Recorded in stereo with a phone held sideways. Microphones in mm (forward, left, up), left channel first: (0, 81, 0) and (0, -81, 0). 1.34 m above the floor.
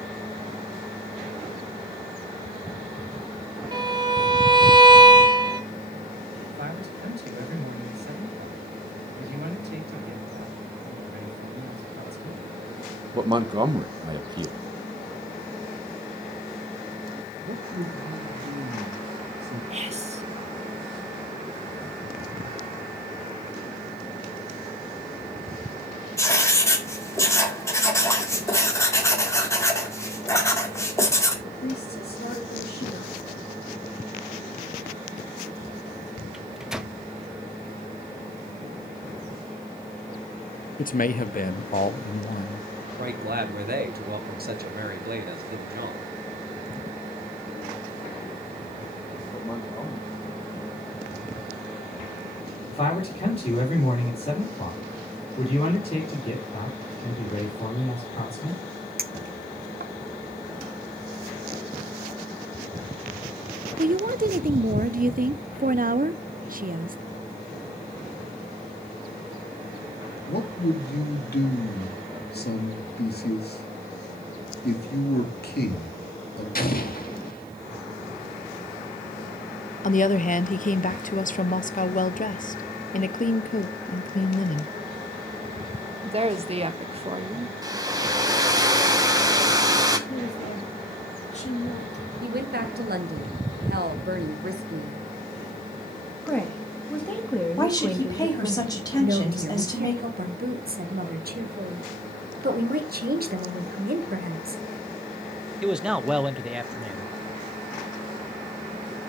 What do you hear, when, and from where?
3.7 s a violin: 25° right (ahead or behind), 1.4 m
6.5 s a man speaking: 85° right, 2.5 m
13.1 s a man speaking: 25° right (ahead or behind), 1.0 m
17.4 s a man speaking: 80° right, 1.9 m
19.7 s whispering: 40° right (ahead or behind), 1.5 m
26.2 s writing: 15° left (ahead or behind), 2 m
31.4 s a woman speaking: 75° left (ahead or behind), 2.5 m
36.3 s a microwave: 5° right (ahead or behind), 0.6 m
40.8 s a man speaking: 60° left (ahead or behind), 0.5 m
43.0 s a man speaking: 70° right (ahead or behind), 1.3 m
49.3 s a man speaking: 20° left (ahead or behind), 1.5 m
52.7 s a man speaking: 40° left (ahead or behind), 3 m
59.0 s a clink: 70° right (ahead or behind), 0.8 m
63.8 s a woman speaking: 60° right (ahead or behind), 0.6 m
70.3 s a man speaking: 80° left, 2 m
76.5 s an explosion: 65° left (ahead or behind), 1.8 m
79.8 s a woman speaking: 55° left (ahead or behind), 0.7 m
86.0 s a woman speaking: 35° right (ahead or behind), 0.7 m
87.6 s a hair dryer: 25° right (ahead or behind), 1.2 m
90.1 s a woman speaking: 45° left (ahead or behind), 2.5 m
92.2 s a woman speaking: 75° right (ahead or behind), 1.2 m
96.2 s a woman speaking: 10° left (ahead or behind), 2.5 m
97.6 s a woman speaking: 25° left (ahead or behind), 3 m
99.0 s a woman speaking: 70° right (ahead or behind), 1.6 m
105.6 s a man speaking: 5° right (ahead or behind), 0.6 m